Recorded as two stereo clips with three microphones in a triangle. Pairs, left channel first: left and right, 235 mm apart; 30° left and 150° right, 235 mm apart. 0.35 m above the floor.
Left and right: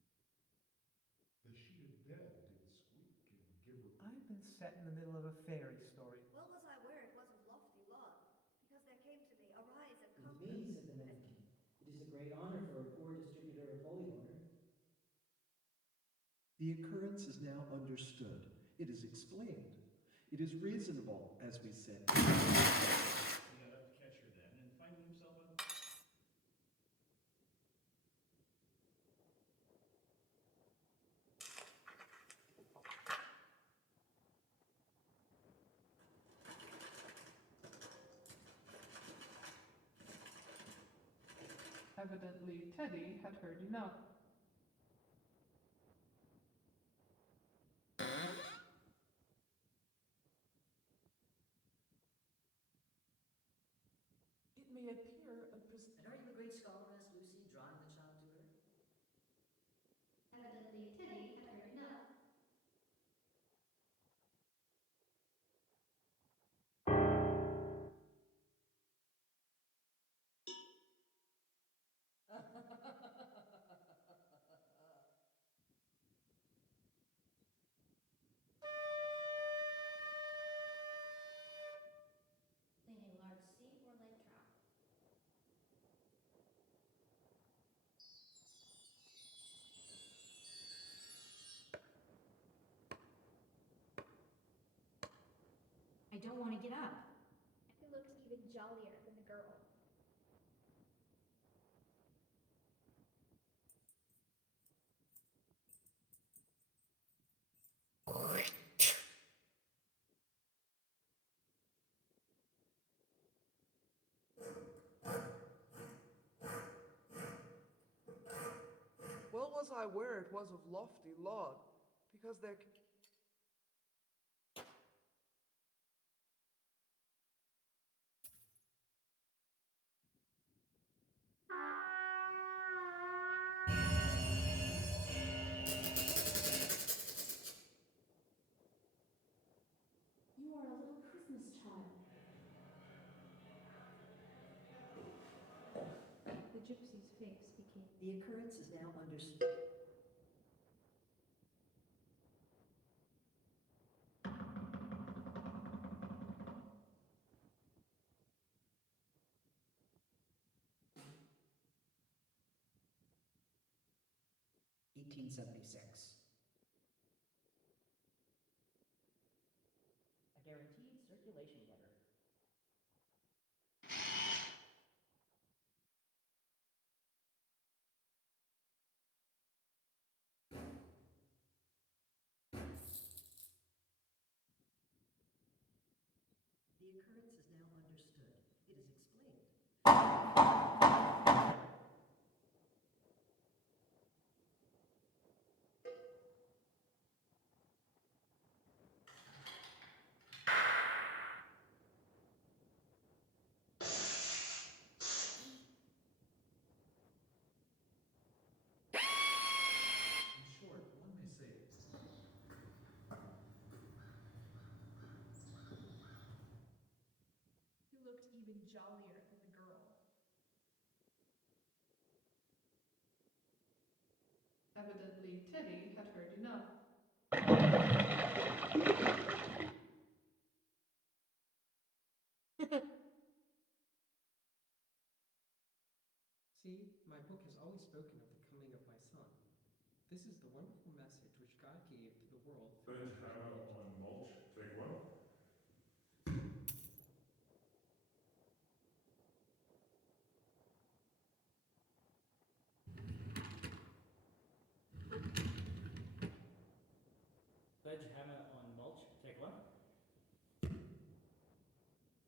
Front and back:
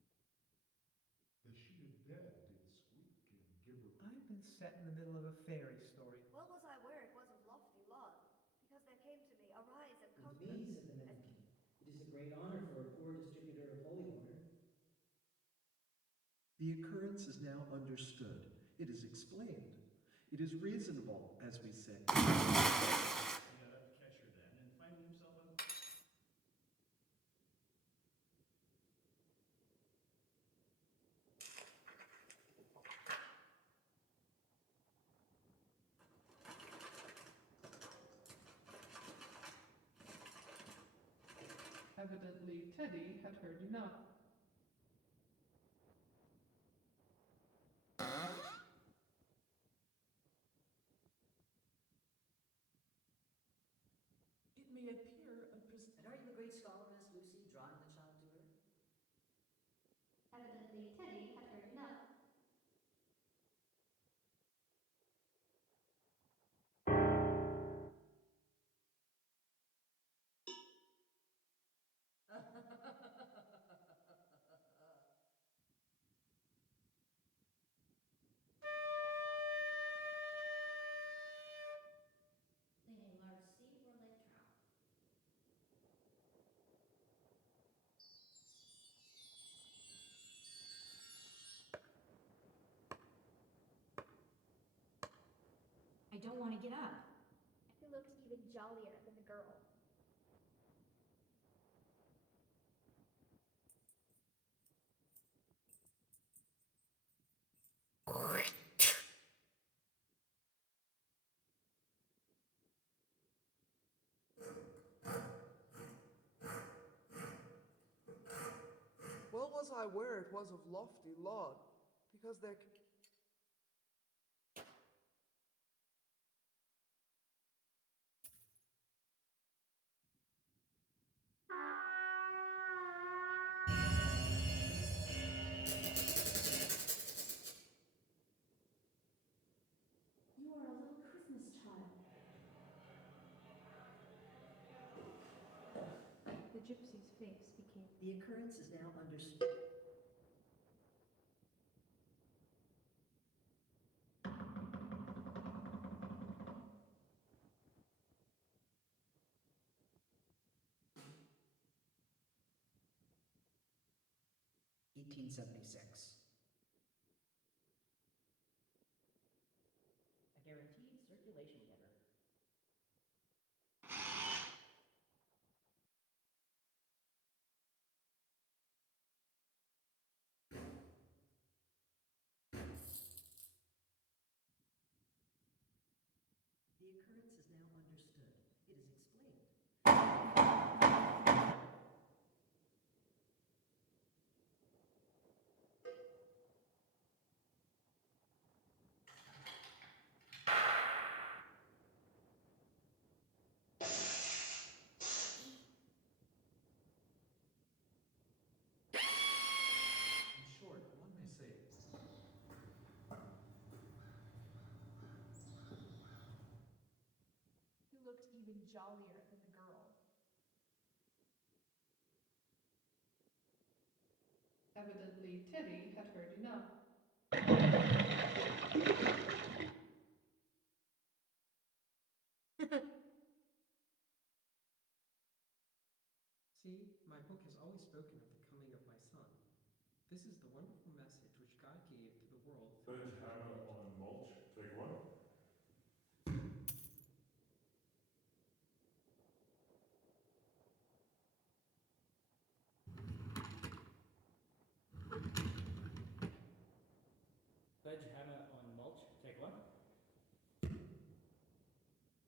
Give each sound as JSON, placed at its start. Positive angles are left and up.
{"t": 1.4, "sound": "a man speaking", "azimuth_deg": 60, "distance_m": 8.0}
{"t": 4.0, "sound": "a man speaking", "azimuth_deg": 15, "distance_m": 2.5}
{"t": 6.3, "sound": "a woman speaking", "azimuth_deg": -65, "distance_m": 3.5}
{"t": 10.2, "sound": "a man speaking", "azimuth_deg": -15, "distance_m": 7.0}
{"t": 16.6, "sound": "a man speaking", "azimuth_deg": -140, "distance_m": 4.0}
{"t": 22.1, "sound": "a splash", "azimuth_deg": 120, "distance_m": 1.0}
{"t": 23.5, "sound": "a man speaking", "azimuth_deg": 40, "distance_m": 9.5}
{"t": 25.6, "sound": "cutlery clinking", "azimuth_deg": -5, "distance_m": 0.6}
{"t": 31.4, "sound": "chewing", "azimuth_deg": 180, "distance_m": 1.6}
{"t": 32.9, "sound": "a finger snap", "azimuth_deg": -25, "distance_m": 4.0}
{"t": 36.0, "sound": "a drawer", "azimuth_deg": -60, "distance_m": 3.0}
{"t": 42.0, "sound": "a woman speaking", "azimuth_deg": 175, "distance_m": 1.9}
{"t": 48.0, "sound": "a cupboard door", "azimuth_deg": 100, "distance_m": 0.6}
{"t": 54.6, "sound": "a woman speaking", "azimuth_deg": -165, "distance_m": 4.0}
{"t": 56.0, "sound": "a man speaking", "azimuth_deg": 105, "distance_m": 6.0}
{"t": 60.3, "sound": "a woman speaking", "azimuth_deg": 130, "distance_m": 9.5}
{"t": 66.9, "sound": "a piano", "azimuth_deg": 50, "distance_m": 0.7}
{"t": 70.5, "sound": "a cowbell", "azimuth_deg": 115, "distance_m": 1.4}
{"t": 72.3, "sound": "laughter", "azimuth_deg": 25, "distance_m": 4.0}
{"t": 78.6, "sound": "a flute", "azimuth_deg": -160, "distance_m": 1.6}
{"t": 82.9, "sound": "a woman speaking", "azimuth_deg": 0, "distance_m": 9.0}
{"t": 88.0, "sound": "a chime", "azimuth_deg": -20, "distance_m": 3.0}
{"t": 91.7, "sound": "chopping", "azimuth_deg": -75, "distance_m": 0.7}
{"t": 96.1, "sound": "a woman speaking", "azimuth_deg": 150, "distance_m": 3.0}
{"t": 97.8, "sound": "a woman speaking", "azimuth_deg": -75, "distance_m": 1.4}
{"t": 103.7, "sound": "keys jangling", "azimuth_deg": 165, "distance_m": 1.9}
{"t": 108.1, "sound": "throat clearing", "azimuth_deg": -50, "distance_m": 0.6}
{"t": 114.4, "sound": "sawing", "azimuth_deg": 30, "distance_m": 5.0}
{"t": 119.3, "sound": "a woman speaking", "azimuth_deg": -15, "distance_m": 0.8}
{"t": 122.8, "sound": "a gunshot", "azimuth_deg": 160, "distance_m": 1.7}
{"t": 128.2, "sound": "a dropped coin", "azimuth_deg": -120, "distance_m": 5.0}
{"t": 131.5, "sound": "a trumpet", "azimuth_deg": -120, "distance_m": 2.0}
{"t": 133.7, "sound": "an alarm", "azimuth_deg": 10, "distance_m": 6.0}
{"t": 135.7, "sound": "a squeak", "azimuth_deg": 65, "distance_m": 3.0}
{"t": 140.4, "sound": "a woman speaking", "azimuth_deg": 35, "distance_m": 6.5}
{"t": 142.0, "sound": "a microwave", "azimuth_deg": 125, "distance_m": 7.0}
{"t": 145.0, "sound": "footsteps", "azimuth_deg": 50, "distance_m": 8.5}
{"t": 146.5, "sound": "a woman speaking", "azimuth_deg": -45, "distance_m": 3.0}
{"t": 148.0, "sound": "a man speaking", "azimuth_deg": 25, "distance_m": 5.5}
{"t": 149.4, "sound": "a cowbell", "azimuth_deg": -40, "distance_m": 1.8}
{"t": 154.2, "sound": "knocking", "azimuth_deg": 60, "distance_m": 3.0}
{"t": 161.0, "sound": "a snare drum", "azimuth_deg": 45, "distance_m": 8.0}
{"t": 164.9, "sound": "a man speaking", "azimuth_deg": -125, "distance_m": 4.0}
{"t": 170.3, "sound": "a woman speaking", "azimuth_deg": 30, "distance_m": 2.0}
{"t": 173.8, "sound": "a camera shutter", "azimuth_deg": 130, "distance_m": 1.1}
{"t": 180.5, "sound": "knocking", "azimuth_deg": 25, "distance_m": 4.5}
{"t": 182.7, "sound": "a dropped coin", "azimuth_deg": -130, "distance_m": 1.8}
{"t": 186.8, "sound": "a man speaking", "azimuth_deg": -110, "distance_m": 5.0}
{"t": 189.8, "sound": "hammering", "azimuth_deg": 160, "distance_m": 1.1}
{"t": 195.8, "sound": "a cowbell", "azimuth_deg": 45, "distance_m": 7.5}
{"t": 199.1, "sound": "typing on a keyboard", "azimuth_deg": 80, "distance_m": 8.5}
{"t": 200.5, "sound": "a gunshot", "azimuth_deg": -90, "distance_m": 1.2}
{"t": 203.8, "sound": "breaking glass", "azimuth_deg": 85, "distance_m": 9.5}
{"t": 205.4, "sound": "whispering", "azimuth_deg": 55, "distance_m": 1.0}
{"t": 208.9, "sound": "a drill", "azimuth_deg": -175, "distance_m": 2.5}
{"t": 210.3, "sound": "a man speaking", "azimuth_deg": 115, "distance_m": 5.5}
{"t": 211.7, "sound": "a bird", "azimuth_deg": 90, "distance_m": 7.0}
{"t": 217.9, "sound": "a woman speaking", "azimuth_deg": -75, "distance_m": 2.5}
{"t": 224.8, "sound": "a woman speaking", "azimuth_deg": 85, "distance_m": 8.0}
{"t": 227.3, "sound": "a splash", "azimuth_deg": -170, "distance_m": 0.9}
{"t": 232.6, "sound": "a giggle", "azimuth_deg": -150, "distance_m": 0.6}
{"t": 236.6, "sound": "a man speaking", "azimuth_deg": 55, "distance_m": 3.5}
{"t": 242.9, "sound": "hammering", "azimuth_deg": 95, "distance_m": 9.0}
{"t": 246.7, "sound": "a dropped coin", "azimuth_deg": -35, "distance_m": 0.6}
{"t": 252.9, "sound": "a drawer", "azimuth_deg": -45, "distance_m": 1.2}
{"t": 257.9, "sound": "hammering", "azimuth_deg": 65, "distance_m": 3.0}